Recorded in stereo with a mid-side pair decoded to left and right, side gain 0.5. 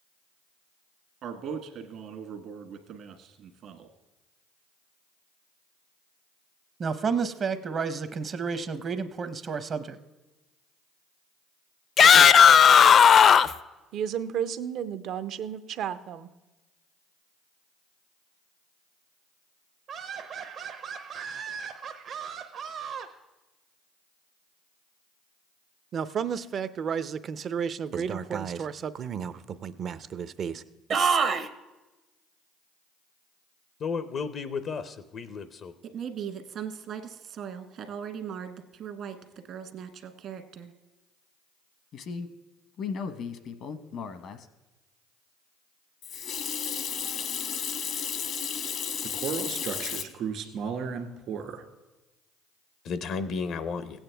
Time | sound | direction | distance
1.2 | a man speaking | 65° right | 1.4 m
6.8 | a man speaking | 45° right | 0.7 m
12.0 | a shout | 45° left | 0.5 m
13.9 | a woman speaking | 65° right | 0.6 m
19.9 | laughter | 60° right | 0.8 m
25.9 | a man speaking | 50° right | 0.5 m
27.9 | a man speaking | 55° right | 0.6 m
30.9 | a shout | 55° right | 0.8 m
33.8 | a man speaking | 50° left | 0.6 m
35.8 | a woman speaking | 60° right | 1.2 m
41.9 | a man speaking | 60° left | 1.0 m
46.0 | a running tap | 60° left | 1.0 m
49.0 | a man speaking | 70° right | 1.7 m
52.9 | a man speaking | 65° left | 0.8 m